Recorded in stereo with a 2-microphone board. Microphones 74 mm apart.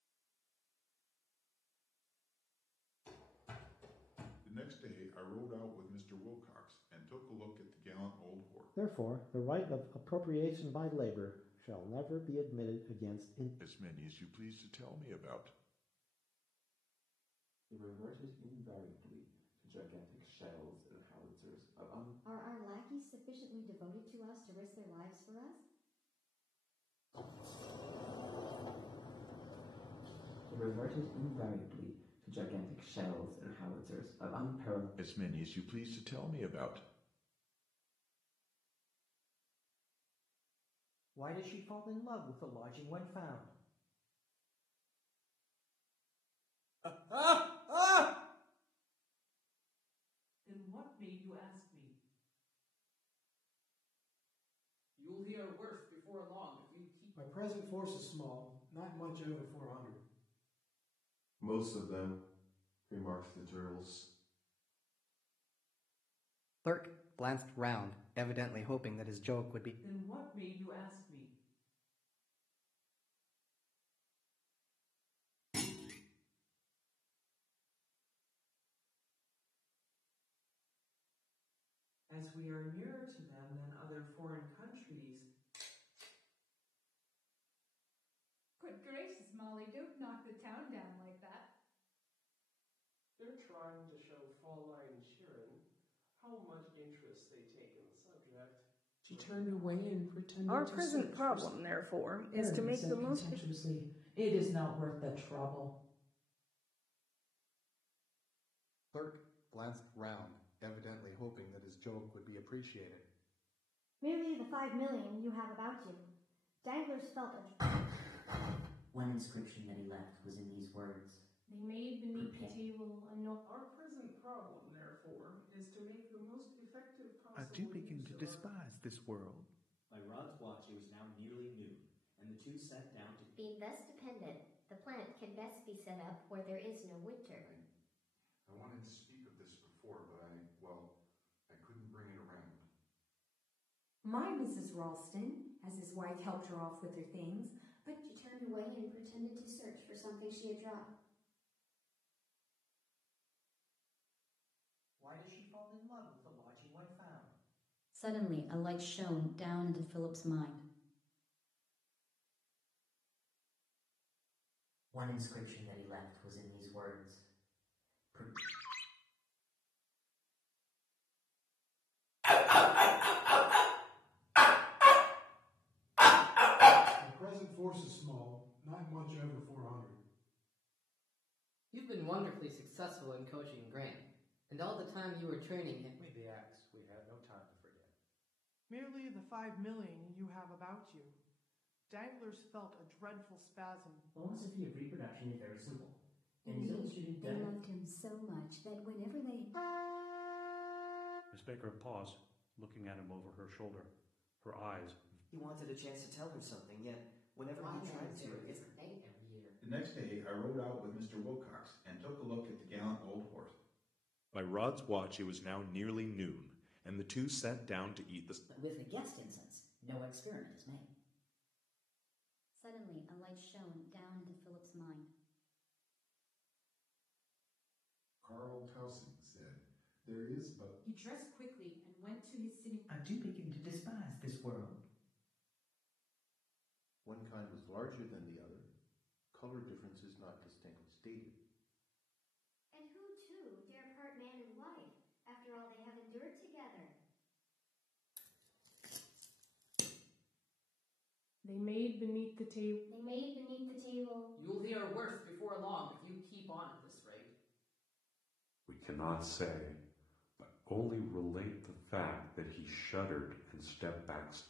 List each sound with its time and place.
3.1 s running footsteps: 20° left (ahead or behind), 2.5 m; by 4.3 s 25° left (ahead or behind), 4 m
4.5 s a man speaking: 15° left (ahead or behind), 1.9 m
8.8 s a man speaking: 45° left (ahead or behind), 0.5 m
13.6 s a man speaking: 20° right (ahead or behind), 0.7 m
17.7 s a man speaking: 85° right, 3 m
22.2 s a woman speaking: 75° right (ahead or behind), 1.0 m
27.1 s a sliding door: 80° left, 0.6 m
30.5 s a man speaking: 15° right (ahead or behind), 1.7 m
35.0 s a man speaking: 10° right (ahead or behind), 0.7 m
41.2 s a man speaking: 65° left (ahead or behind), 0.9 m
46.9 s a scream: 55° right (ahead or behind), 1.0 m
50.5 s a woman speaking: 25° right (ahead or behind), 4 m
55.0 s a woman speaking: 60° right (ahead or behind), 4 m
57.2 s a man speaking: 50° left (ahead or behind), 2 m
61.4 s a man speaking: 80° left, 2.5 m
66.7 s a man speaking: 20° left (ahead or behind), 0.5 m
69.8 s a woman speaking: 50° left (ahead or behind), 1.8 m
75.5 s a clunk: 10° left (ahead or behind), 0.6 m
82.1 s a woman speaking: 65° right (ahead or behind), 5.5 m
85.5 s a camera shutter: 55° right (ahead or behind), 1.7 m
88.6 s a woman speaking: 45° right (ahead or behind), 2.5 m
93.2 s a woman speaking: 80° right, 3.5 m
99.0 s a woman speaking: 70° left (ahead or behind), 1.2 m
100.5 s a woman speaking: 35° right (ahead or behind), 0.5 m
102.4 s a woman speaking: 15° right (ahead or behind), 1.8 m
108.9 s a man speaking: 65° left (ahead or behind), 0.8 m
114.0 s a woman speaking: 65° right (ahead or behind), 1.0 m
117.6 s breathing: 55° right (ahead or behind), 0.8 m
118.9 s a man speaking: 80° right, 4.5 m
121.5 s a woman speaking: 35° right (ahead or behind), 4.5 m
123.5 s a woman speaking: 85° right, 4.5 m
127.4 s a man speaking: 20° right (ahead or behind), 0.6 m
129.9 s a man speaking: 85° left, 3 m
133.4 s a woman speaking: 20° right (ahead or behind), 2 m
137.4 s a man speaking: 55° right (ahead or behind), 4 m
144.0 s a woman speaking: 35° right (ahead or behind), 2 m
148.0 s a woman speaking: 75° right (ahead or behind), 6 m
155.0 s a man speaking: 75° right (ahead or behind), 6.5 m
157.9 s a woman speaking: centre (ahead or behind), 1.6 m
164.9 s a man speaking: 85° right, 6.5 m
168.4 s a ringtone: 25° left (ahead or behind), 0.5 m
172.2 s a dog barking: 25° left (ahead or behind), 2.5 m
177.0 s a man speaking: 60° right (ahead or behind), 3.5 m
181.7 s a man speaking: 55° right (ahead or behind), 1.4 m
186.0 s a man speaking: 60° right (ahead or behind), 1.5 m
188.7 s a woman speaking: 15° right (ahead or behind), 1.0 m
194.2 s a man speaking: 60° right (ahead or behind), 2.5 m
196.5 s a woman speaking: 40° left (ahead or behind), 1.4 m
199.5 s a trumpet: 60° left (ahead or behind), 0.6 m
201.3 s a man speaking: 5° right (ahead or behind), 0.8 m
205.3 s a man speaking: 35° left (ahead or behind), 1.6 m
207.6 s a woman speaking: 40° right (ahead or behind), 5 m
209.6 s a man speaking: 20° right (ahead or behind), 4 m
214.3 s a man speaking: centre (ahead or behind), 0.6 m
218.5 s a man speaking: 75° right (ahead or behind), 1.5 m
222.6 s a woman speaking: 25° left (ahead or behind), 1.5 m
228.2 s a man speaking: 80° right, 3 m
230.8 s a woman speaking: 15° left (ahead or behind), 3 m
232.9 s a man speaking: 20° left (ahead or behind), 2.5 m
237.1 s a man speaking: 65° left (ahead or behind), 1.4 m
242.7 s a woman speaking: 40° left (ahead or behind), 3 m
248.2 s scissors: 55° right (ahead or behind), 0.7 m
251.4 s a woman speaking: 30° left (ahead or behind), 0.7 m
252.9 s a woman speaking: 80° right, 5.5 m
254.4 s a woman speaking: 75° left (ahead or behind), 2.5 m
258.7 s a man speaking: 55° left (ahead or behind), 1.0 m